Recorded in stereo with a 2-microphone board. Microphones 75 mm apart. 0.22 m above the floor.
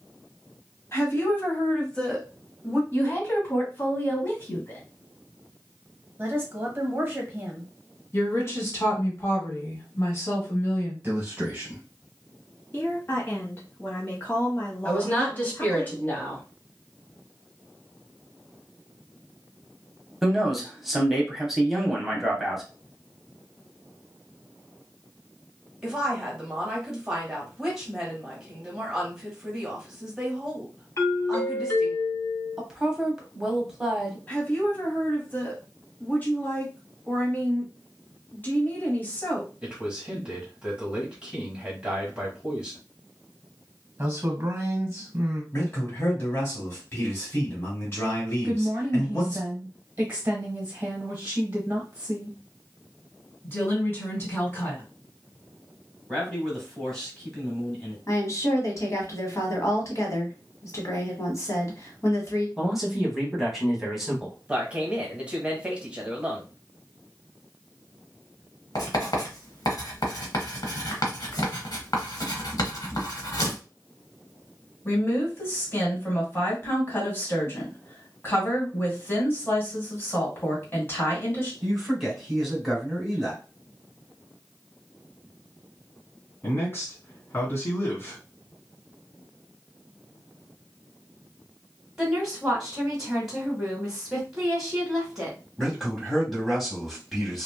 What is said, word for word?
Have you ever heard of the... What? You had your portfolio with you then. Let us go up and worship him. Your riches taught me poverty, myself a million. Illustration. Here I end, when I may call my Lord. I was not dispirited now. Who knows? Someday perhaps a young one might drop out. If I had them on, I could find out which men in my kingdom are unfit for the offices they hold. I could distinguish. A proverb well applied. Have you ever heard of the, would you like, or I mean, do you need any soap? It was hinted that the late king had died by poison. As for brains, hmm. Redcoat heard the rustle of Peter's feet among the dry leaves. Good morning, and he once... said, extending his hand which she did not see. Dylan returned to Calcutta. Gravity were the force keeping the moon in it. I am sure they take after their father altogether, Mister Gray had once said, when the three... Philosophy of reproduction is very simple. Clark came in, and the two men faced each other alone. Remove the skin from a five-pound cut of sturgeon. Cover with thin slices of salt pork and tie into... Sh you forget he is a Governor Eli. And next, how does he live? The nurse watched her return to her room as swiftly as she had left it. Redcoat heard the rustle of Peter's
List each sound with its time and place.
0.9 s a woman speaking: 35° left (ahead or behind), 1.2 m; by 2.8 s 15° right (ahead or behind), 1.0 m
2.9 s a woman speaking: 25° left (ahead or behind), 2 m
6.2 s a woman speaking: 25° right (ahead or behind), 1.0 m
8.1 s a woman speaking: 35° left (ahead or behind), 1.5 m
11.0 s a man speaking: 25° right (ahead or behind), 1.5 m
12.7 s a woman speaking: 25° left (ahead or behind), 1.0 m
14.8 s a woman speaking: 25° left (ahead or behind), 1.5 m
20.2 s a man speaking: 5° right (ahead or behind), 0.9 m
25.8 s a woman speaking: 10° right (ahead or behind), 1.4 m
31.0 s a doorbell: 35° left (ahead or behind), 1.7 m
32.6 s a woman speaking: 10° right (ahead or behind), 0.9 m
34.3 s a woman speaking: 25° left (ahead or behind), 1.2 m
39.6 s a man speaking: 15° right (ahead or behind), 1.3 m
44.0 s a man speaking: 30° right (ahead or behind), 1.0 m
45.5 s a man speaking: 30° left (ahead or behind), 1.8 m
48.4 s a woman speaking: 25° right (ahead or behind), 1.1 m
53.4 s a woman speaking: 25° left (ahead or behind), 2 m
56.1 s a man speaking: 5° left (ahead or behind), 1.5 m
58.1 s a woman speaking: 40° left (ahead or behind), 1.2 m
62.6 s a man speaking: 5° right (ahead or behind), 1.2 m
64.5 s a man speaking: 15° right (ahead or behind), 1.1 m
68.8 s writing: 55° left (ahead or behind), 1.2 m
74.8 s a woman speaking: 30° left (ahead or behind), 1.6 m
81.6 s a man speaking: 5° right (ahead or behind), 1.9 m
86.4 s a man speaking: 25° left (ahead or behind), 2 m
92.0 s a woman speaking: 10° right (ahead or behind), 1.1 m
95.6 s a man speaking: centre (ahead or behind), 1.1 m